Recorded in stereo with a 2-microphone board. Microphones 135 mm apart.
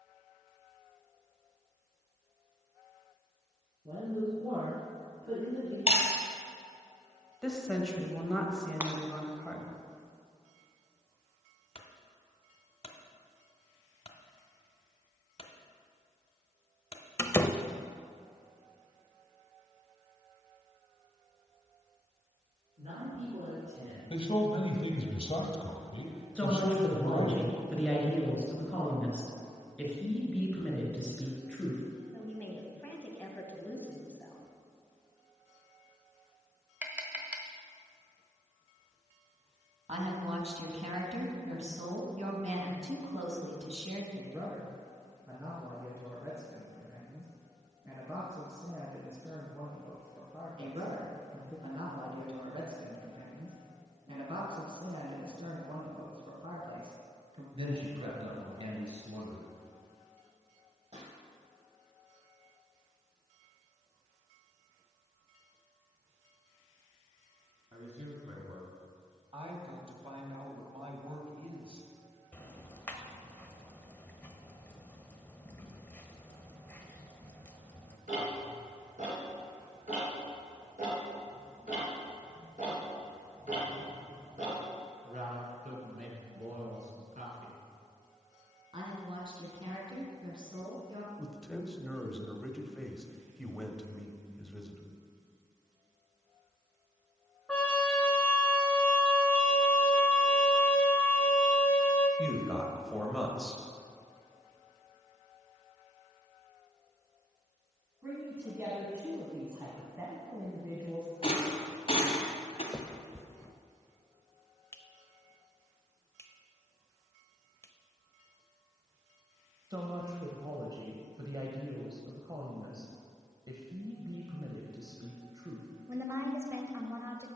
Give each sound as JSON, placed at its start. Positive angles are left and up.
{"t": 3.9, "sound": "a woman speaking", "side_deg": -40, "distance_m": 3.0}
{"t": 5.9, "sound": "breaking glass", "side_deg": 50, "distance_m": 2.5}
{"t": 7.4, "sound": "a woman speaking", "side_deg": 5, "distance_m": 1.7}
{"t": 8.8, "sound": "breaking glass", "side_deg": -10, "distance_m": 1.1}
{"t": 11.8, "sound": "a clunk", "side_deg": 50, "distance_m": 1.1}
{"t": 17.2, "sound": "a door slam", "side_deg": 20, "distance_m": 0.6}
{"t": 22.8, "sound": "a man speaking", "side_deg": -60, "distance_m": 4.0}
{"t": 24.1, "sound": "a man speaking", "side_deg": 45, "distance_m": 1.4}
{"t": 26.4, "sound": "a woman speaking", "side_deg": 10, "distance_m": 4.0}
{"t": 32.1, "sound": "a woman speaking", "side_deg": 15, "distance_m": 1.8}
{"t": 36.8, "sound": "tapping", "side_deg": -10, "distance_m": 1.2}
{"t": 39.9, "sound": "a woman speaking", "side_deg": -55, "distance_m": 2.5}
{"t": 44.1, "sound": "a man speaking", "side_deg": -20, "distance_m": 4.0}
{"t": 50.6, "sound": "a man speaking", "side_deg": -40, "distance_m": 3.0}
{"t": 57.5, "sound": "a man speaking", "side_deg": -50, "distance_m": 3.5}
{"t": 60.9, "sound": "a pop", "side_deg": -55, "distance_m": 3.5}
{"t": 67.7, "sound": "a man speaking", "side_deg": -55, "distance_m": 2.5}
{"t": 69.3, "sound": "a man speaking", "side_deg": -45, "distance_m": 2.0}
{"t": 72.3, "sound": "ticking", "side_deg": 15, "distance_m": 0.9}
{"t": 78.1, "sound": "ticking", "side_deg": -70, "distance_m": 4.0}
{"t": 85.0, "sound": "a man speaking", "side_deg": -65, "distance_m": 3.0}
{"t": 88.7, "sound": "a woman speaking", "side_deg": -40, "distance_m": 3.0}
{"t": 91.2, "sound": "a man speaking", "side_deg": 0, "distance_m": 1.1}
{"t": 97.5, "sound": "a trumpet", "side_deg": 10, "distance_m": 1.0}
{"t": 102.2, "sound": "a man speaking", "side_deg": 0, "distance_m": 1.2}
{"t": 108.0, "sound": "a man speaking", "side_deg": -15, "distance_m": 1.8}
{"t": 111.2, "sound": "a rattle", "side_deg": 45, "distance_m": 1.7}
{"t": 112.7, "sound": "a finger snap", "side_deg": 20, "distance_m": 0.7}
{"t": 119.7, "sound": "a woman speaking", "side_deg": -30, "distance_m": 1.1}
{"t": 125.9, "sound": "a woman speaking", "side_deg": -25, "distance_m": 1.2}